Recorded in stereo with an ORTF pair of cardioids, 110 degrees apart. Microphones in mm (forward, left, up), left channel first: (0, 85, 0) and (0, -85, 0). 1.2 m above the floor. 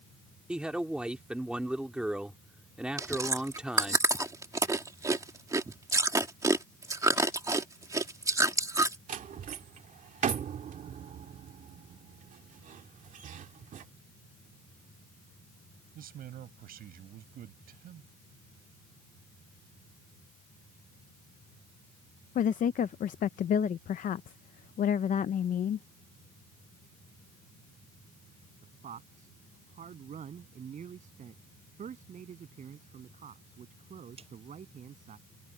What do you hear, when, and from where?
0.5 s a man speaking: 5° right
3.0 s chewing: 20° right
9.1 s a door slam: 50° right
15.9 s a man speaking: 60° right
22.4 s a woman speaking: 50° left
28.6 s a man speaking: 45° right
34.2 s a snare drum: 35° right